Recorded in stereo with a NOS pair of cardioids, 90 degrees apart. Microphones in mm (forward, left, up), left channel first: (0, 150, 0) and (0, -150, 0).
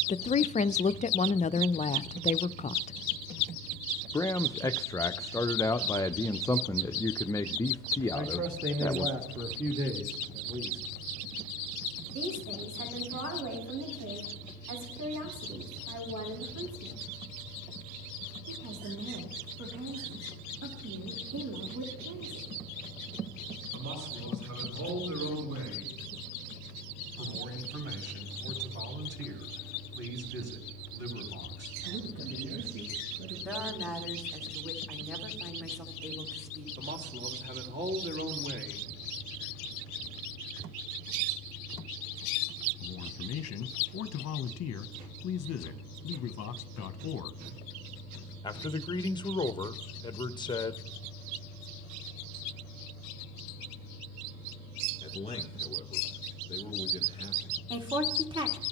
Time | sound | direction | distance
0.1 | a woman speaking | 25° left | 0.5 m
4.1 | a man speaking | 10° left | 0.5 m
8.1 | a man speaking | 15° right | 2 m
12.1 | a woman speaking | 65° right | 6.5 m
18.5 | a woman speaking | 70° right | 2.5 m
23.7 | a man speaking | 60° right | 10 m
27.2 | a man speaking | 40° right | 6.5 m
31.8 | a man speaking | 55° right | 6.5 m
33.5 | a woman speaking | straight ahead | 4 m
36.8 | a man speaking | 35° right | 2.5 m
42.8 | a man speaking | 60° left | 0.8 m
48.4 | a man speaking | 15° left | 1.0 m
55.0 | a man speaking | 20° left | 3 m
57.7 | a woman speaking | 15° right | 2.5 m